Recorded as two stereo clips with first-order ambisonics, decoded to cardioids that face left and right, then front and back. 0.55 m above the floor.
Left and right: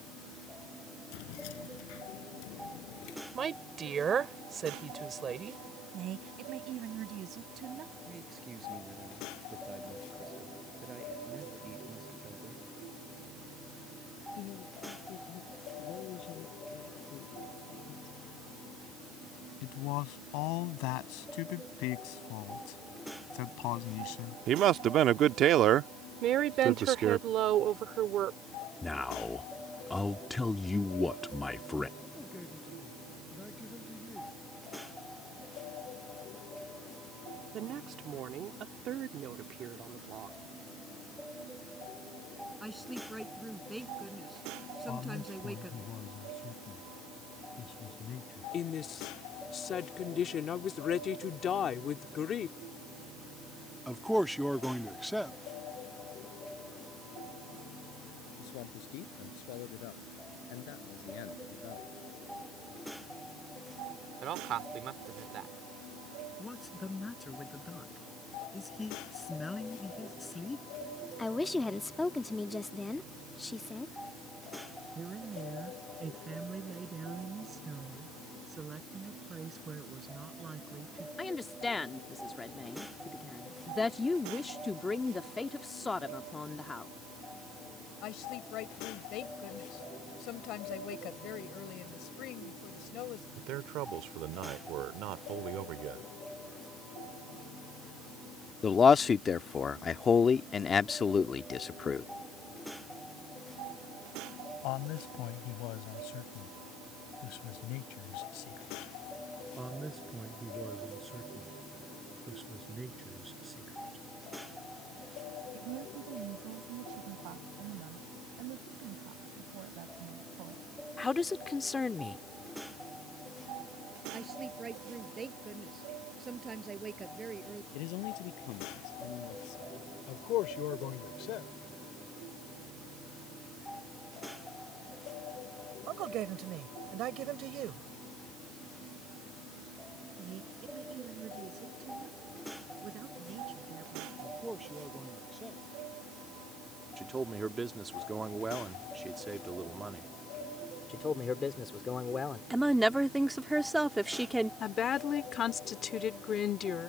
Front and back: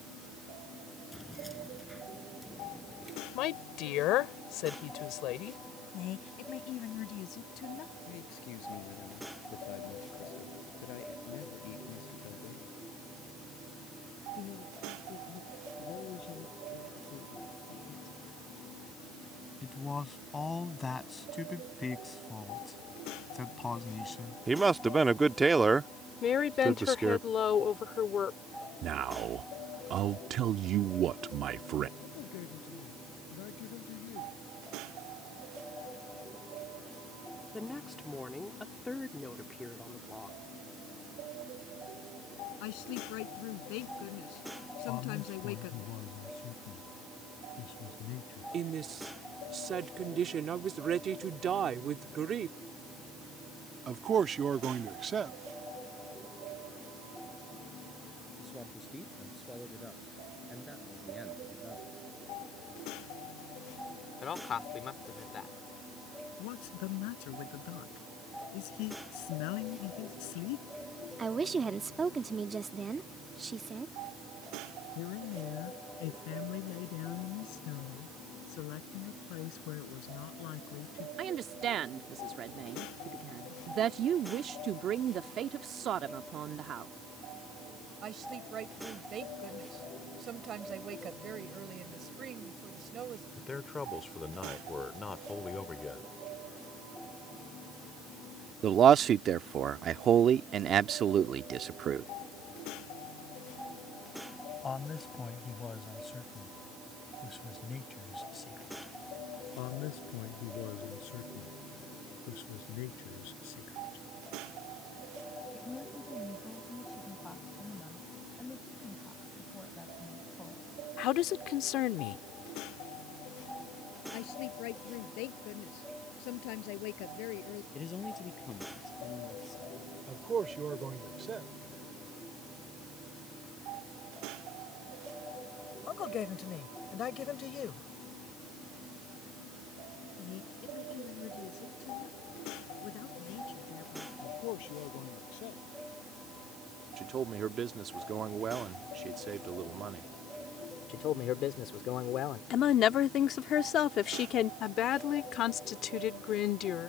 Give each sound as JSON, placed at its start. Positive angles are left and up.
{"t": 1.1, "sound": "keys jangling", "azimuth_deg": 80}
{"t": 3.4, "sound": "a woman speaking", "azimuth_deg": -25}
{"t": 5.9, "sound": "a woman speaking", "azimuth_deg": -40}
{"t": 8.1, "sound": "a man speaking", "azimuth_deg": -25}
{"t": 14.4, "sound": "a woman speaking", "azimuth_deg": 45}
{"t": 19.6, "sound": "a man speaking", "azimuth_deg": 75}
{"t": 24.5, "sound": "a man speaking", "azimuth_deg": -105}
{"t": 26.2, "sound": "a woman speaking", "azimuth_deg": -55}
{"t": 28.8, "sound": "a man speaking", "azimuth_deg": 165}
{"t": 32.0, "sound": "a man speaking", "azimuth_deg": 5}
{"t": 37.5, "sound": "a woman speaking", "azimuth_deg": -75}
{"t": 42.6, "sound": "a woman speaking", "azimuth_deg": -5}
{"t": 44.9, "sound": "a man speaking", "azimuth_deg": 30}
{"t": 48.5, "sound": "a woman speaking", "azimuth_deg": 135}
{"t": 53.9, "sound": "a man speaking", "azimuth_deg": -175}
{"t": 58.4, "sound": "a man speaking", "azimuth_deg": 85}
{"t": 64.2, "sound": "a man speaking", "azimuth_deg": -55}
{"t": 66.4, "sound": "a man speaking", "azimuth_deg": 10}
{"t": 71.2, "sound": "a woman speaking", "azimuth_deg": 155}
{"t": 75.0, "sound": "a woman speaking", "azimuth_deg": -20}
{"t": 81.2, "sound": "a woman speaking", "azimuth_deg": 160}
{"t": 88.0, "sound": "a woman speaking", "azimuth_deg": 125}
{"t": 93.3, "sound": "a man speaking", "azimuth_deg": -70}
{"t": 98.6, "sound": "a man speaking", "azimuth_deg": 145}
{"t": 104.6, "sound": "a man speaking", "azimuth_deg": 70}
{"t": 109.5, "sound": "a man speaking", "azimuth_deg": -10}
{"t": 115.5, "sound": "a woman speaking", "azimuth_deg": -75}
{"t": 121.0, "sound": "a man speaking", "azimuth_deg": 15}
{"t": 124.1, "sound": "a woman speaking", "azimuth_deg": -20}
{"t": 127.7, "sound": "a man speaking", "azimuth_deg": 65}
{"t": 130.1, "sound": "a man speaking", "azimuth_deg": 115}
{"t": 135.9, "sound": "a man speaking", "azimuth_deg": -55}
{"t": 140.2, "sound": "a woman speaking", "azimuth_deg": -40}
{"t": 144.2, "sound": "a man speaking", "azimuth_deg": -5}
{"t": 147.0, "sound": "a man speaking", "azimuth_deg": -150}
{"t": 150.9, "sound": "a man speaking", "azimuth_deg": 25}
{"t": 152.5, "sound": "a woman speaking", "azimuth_deg": -10}
{"t": 154.6, "sound": "a woman speaking", "azimuth_deg": 35}